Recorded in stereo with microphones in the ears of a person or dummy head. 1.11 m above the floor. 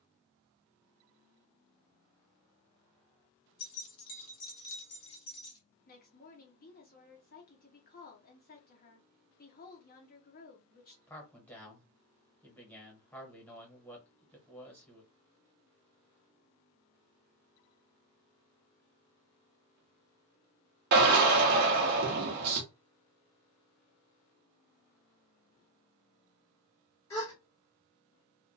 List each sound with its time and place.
3.6 s keys jangling: 85° left, 1.0 m; by 5.6 s 30° left (ahead or behind), 1.2 m
5.9 s a woman speaking: 35° left (ahead or behind), 0.6 m
11.1 s a man speaking: centre (ahead or behind), 0.9 m
20.9 s a drill: 45° right (ahead or behind), 0.6 m
27.1 s a gasp: 20° left (ahead or behind), 1.3 m